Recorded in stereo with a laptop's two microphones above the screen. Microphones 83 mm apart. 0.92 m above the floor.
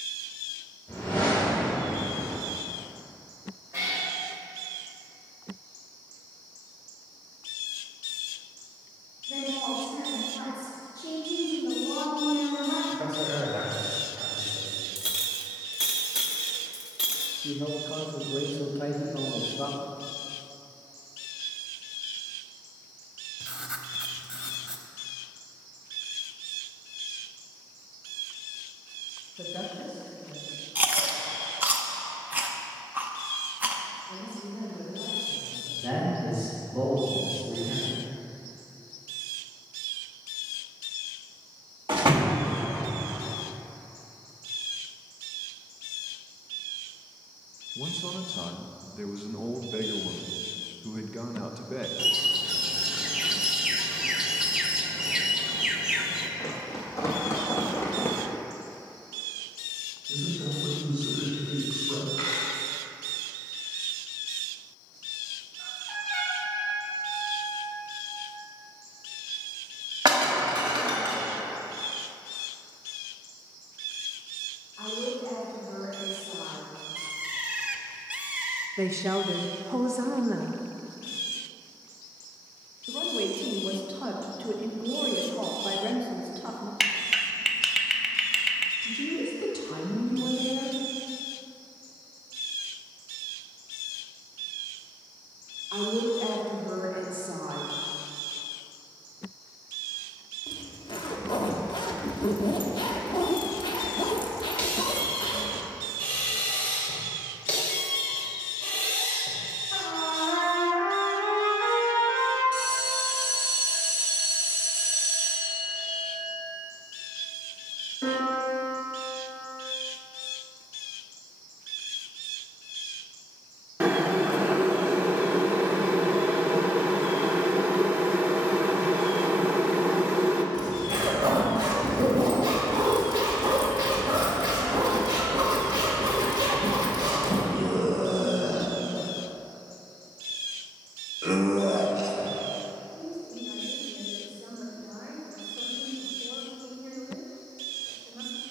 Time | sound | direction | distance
0.9 | a whoosh | 15° left (ahead or behind) | 3 m
3.7 | a cat meowing | 35° right (ahead or behind) | 1.2 m
9.3 | a woman speaking | 50° left (ahead or behind) | 3 m
12.9 | a man speaking | 45° right (ahead or behind) | 1.7 m
14.9 | a clink | 5° right (ahead or behind) | 0.7 m
17.4 | a man speaking | 30° left (ahead or behind) | 1.0 m
23.4 | writing | 10° right (ahead or behind) | 0.8 m
29.4 | a woman speaking | 15° left (ahead or behind) | 0.8 m
30.8 | chewing | 20° right (ahead or behind) | 0.7 m
34.1 | a man speaking | 55° left (ahead or behind) | 2.5 m
35.8 | a man speaking | 30° right (ahead or behind) | 1.3 m
41.9 | a door slam | 75° right (ahead or behind) | 1.3 m
47.8 | a man speaking | 5° right (ahead or behind) | 0.5 m
52.0 | a bird | 10° right (ahead or behind) | 0.6 m
56.4 | running footsteps | 45° left (ahead or behind) | 2.5 m
60.1 | a man speaking | 60° right (ahead or behind) | 3 m
62.2 | a dropped coin | 65° left (ahead or behind) | 0.9 m
65.6 | a trumpet | centre (ahead or behind) | 1.3 m
70.0 | breaking glass | 70° right (ahead or behind) | 1.4 m
74.8 | a woman speaking | 40° left (ahead or behind) | 3 m
77.0 | a bird | 20° right (ahead or behind) | 0.7 m
78.8 | a woman speaking | 35° right (ahead or behind) | 0.5 m
82.9 | a woman speaking | 20° right (ahead or behind) | 1.0 m
86.8 | a clap | centre (ahead or behind) | 0.7 m
88.8 | a woman speaking | 70° left (ahead or behind) | 1.3 m
95.7 | a woman speaking | 75° right (ahead or behind) | 1.7 m
100.5 | a zipper | 70° left (ahead or behind) | 0.7 m
104.6 | a squeak | 15° left (ahead or behind) | 1.2 m
109.7 | a trumpet | 70° left (ahead or behind) | 2.5 m
112.5 | a bell | 15° right (ahead or behind) | 2 m
118.0 | a piano | 35° left (ahead or behind) | 3 m
123.8 | boiling | 25° right (ahead or behind) | 0.8 m
130.5 | a zipper | 55° right (ahead or behind) | 1.8 m
137.5 | a scream | 45° right (ahead or behind) | 1.0 m
142.9 | a woman speaking | 45° right (ahead or behind) | 3 m